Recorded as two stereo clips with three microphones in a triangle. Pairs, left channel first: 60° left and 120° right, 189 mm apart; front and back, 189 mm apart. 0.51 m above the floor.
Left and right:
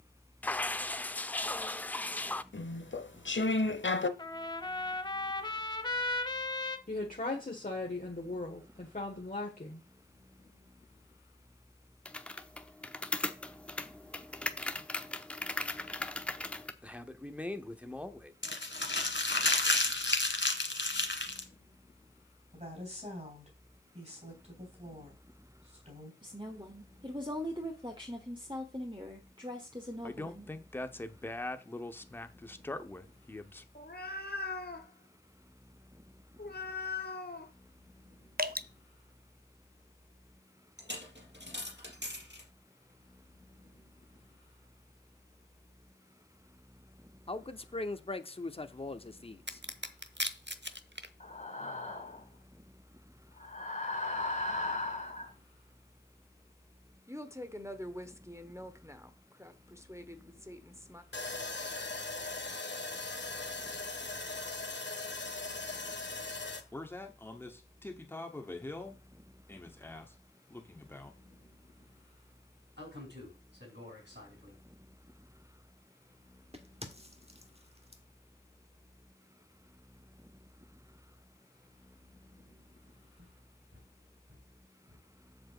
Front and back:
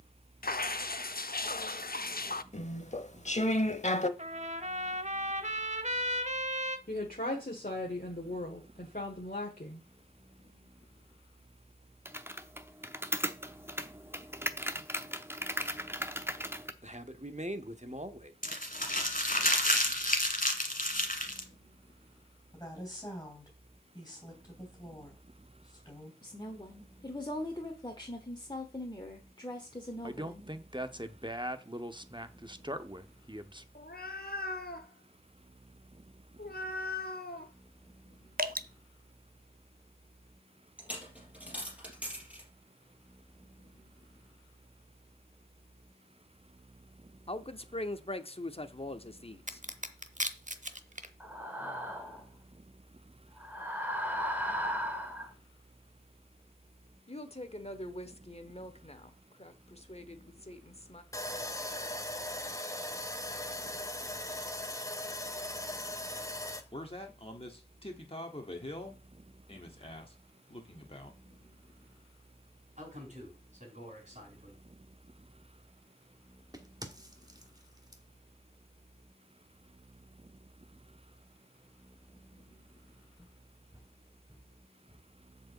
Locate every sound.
0.4 s dripping: 20° right, 0.6 m
2.5 s chewing: 55° left, 0.8 m
4.2 s a trumpet: 125° left, 0.8 m
6.9 s a woman speaking: 30° left, 1.5 m
12.1 s typing on a keyboard: 130° left, 0.7 m
16.8 s a man speaking: 160° left, 0.9 m
18.4 s crumpling: 45° left, 1.5 m
22.5 s a woman speaking: 75° right, 3.5 m
26.2 s a woman speaking: 60° right, 1.1 m
30.0 s a man speaking: 130° left, 0.8 m
33.8 s a cat meowing: 35° left, 1.2 m
38.4 s dripping: 150° right, 0.6 m
40.8 s a dropped coin: 95° right, 3.5 m
47.3 s a man speaking: 30° left, 0.8 m
49.5 s a crack: 135° right, 0.8 m
51.2 s breathing: 100° left, 1.7 m
57.1 s a woman speaking: 45° right, 1.2 m
61.1 s sawing: 75° left, 1.2 m
66.7 s a man speaking: 5° right, 1.2 m
72.8 s a man speaking: 135° right, 5 m
76.5 s a crack: 130° right, 1.3 m
83.2 s footsteps: 95° right, 2 m; by 85.1 s 125° right, 4 m